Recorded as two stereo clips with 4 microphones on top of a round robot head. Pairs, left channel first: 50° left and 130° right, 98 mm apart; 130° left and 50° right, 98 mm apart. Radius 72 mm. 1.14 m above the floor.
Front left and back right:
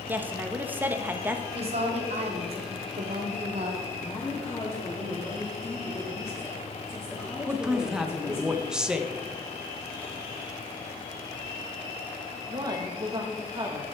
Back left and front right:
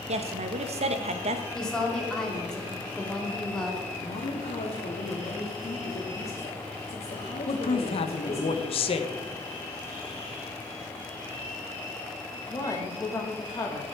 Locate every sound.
0.1 s a woman speaking: 60° right, 1.1 m
1.5 s a woman speaking: 145° right, 2.5 m
4.0 s a woman speaking: 120° left, 3 m
7.5 s a woman speaking: 145° left, 1.2 m
12.5 s a woman speaking: 175° right, 2 m